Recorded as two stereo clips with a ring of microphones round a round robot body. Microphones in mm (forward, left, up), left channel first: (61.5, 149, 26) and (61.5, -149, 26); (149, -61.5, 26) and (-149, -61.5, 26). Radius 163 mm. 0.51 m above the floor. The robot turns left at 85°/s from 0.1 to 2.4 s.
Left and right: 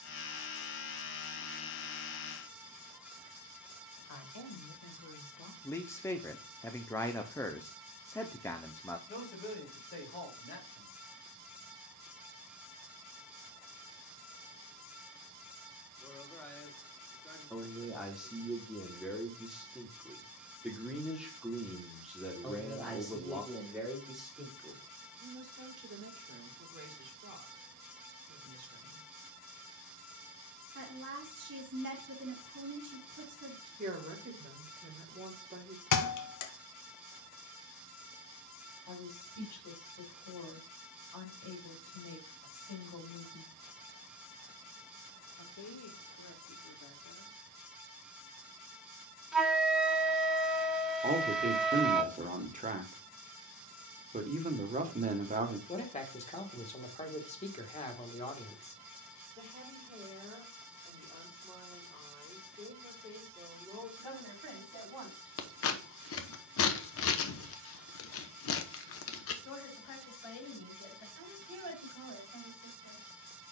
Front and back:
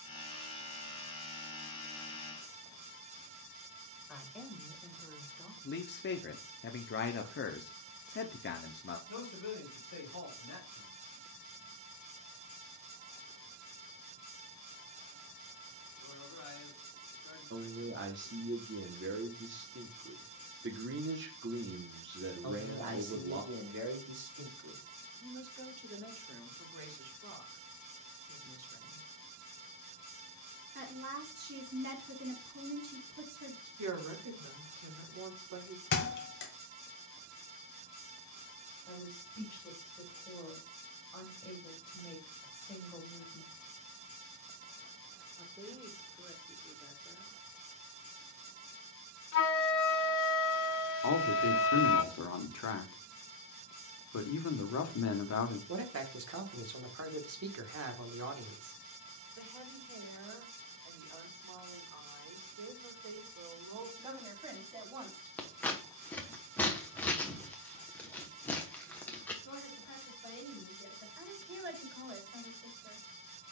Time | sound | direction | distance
4.1 | a woman speaking | 90° left | 1.7 m
5.6 | a man speaking | 15° left | 0.7 m
9.1 | a man speaking | 40° left | 2.5 m
16.0 | a man speaking | 5° left | 2 m
17.5 | a man speaking | 175° right | 1.0 m
22.4 | a man speaking | straight behind | 2.5 m
25.2 | a woman speaking | 145° right | 2.5 m
30.8 | a woman speaking | 135° right | 1.6 m
33.8 | a woman speaking | 155° right | 1.6 m
35.9 | a thud | 60° left | 1.0 m
38.9 | a woman speaking | 75° left | 4 m
45.4 | a woman speaking | 100° left | 1.1 m
49.3 | a flute | 5° right | 1.2 m
51.0 | a man speaking | 30° right | 1.4 m
55.7 | a man speaking | 155° left | 1.4 m
59.4 | a woman speaking | 165° right | 4 m
64.0 | a woman speaking | 110° right | 3.5 m
65.4 | scissors | 80° left | 1.0 m
69.4 | a woman speaking | 60° left | 5.5 m
71.2 | a woman speaking | 130° right | 3.5 m